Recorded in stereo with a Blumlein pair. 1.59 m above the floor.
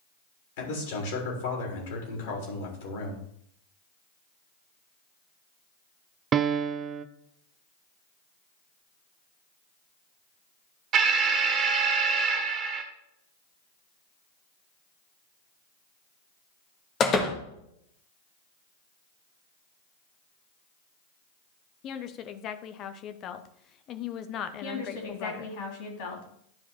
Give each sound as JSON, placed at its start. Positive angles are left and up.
{"t": 0.6, "sound": "a man speaking", "azimuth_deg": 55, "distance_m": 3.5}
{"t": 6.3, "sound": "a piano", "azimuth_deg": -25, "distance_m": 0.5}
{"t": 10.9, "sound": "an alarm", "azimuth_deg": -30, "distance_m": 1.5}
{"t": 17.0, "sound": "a door slam", "azimuth_deg": 25, "distance_m": 1.9}
{"t": 21.8, "sound": "a woman speaking", "azimuth_deg": 30, "distance_m": 1.0}
{"t": 24.6, "sound": "a woman speaking", "azimuth_deg": 50, "distance_m": 3.5}